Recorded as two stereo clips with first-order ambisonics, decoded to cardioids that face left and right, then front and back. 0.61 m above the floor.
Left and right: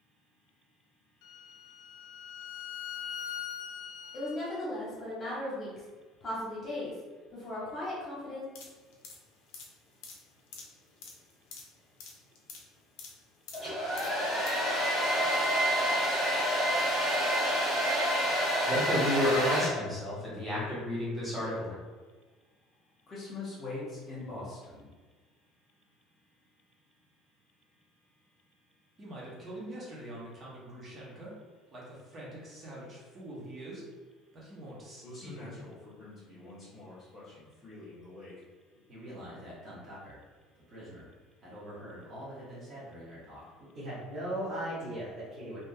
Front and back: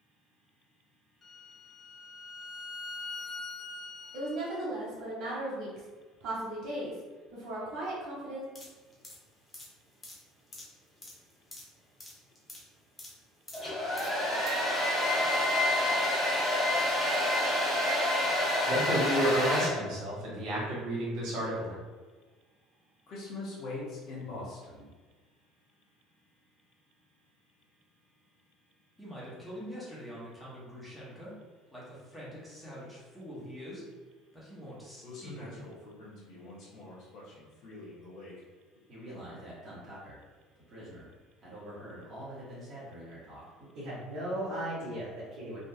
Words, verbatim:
It was nevertheless but a matter of weeks, possibly days, before a quiet confidence What the viewer would ask himself in the act of reading this article. Christmas waits in Boston. He might have killed him yesterday on account of Grushenka, like the frantic, savage fool he is, but he won't steal. It was so natural for Grim to be once more splashing freely in the lake. He realized that Tum Tucker, the prisoner, had overheard all that had been said during their talk. He had no idea that Katie would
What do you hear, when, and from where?
1.2 s a violin: 70° left, 0.5 m
4.1 s a woman speaking: 160° left, 1.0 m
8.6 s dripping: 80° left, 0.8 m
13.5 s a hair dryer: 90° right, 1.3 m
18.7 s a man speaking: 175° right, 1.4 m
23.1 s a man speaking: 30° left, 1.2 m
29.0 s a man speaking: 80° right, 0.8 m
35.0 s a man speaking: 10° left, 1.0 m
38.9 s a man speaking: 125° right, 1.4 m
43.8 s a man speaking: 135° right, 1.4 m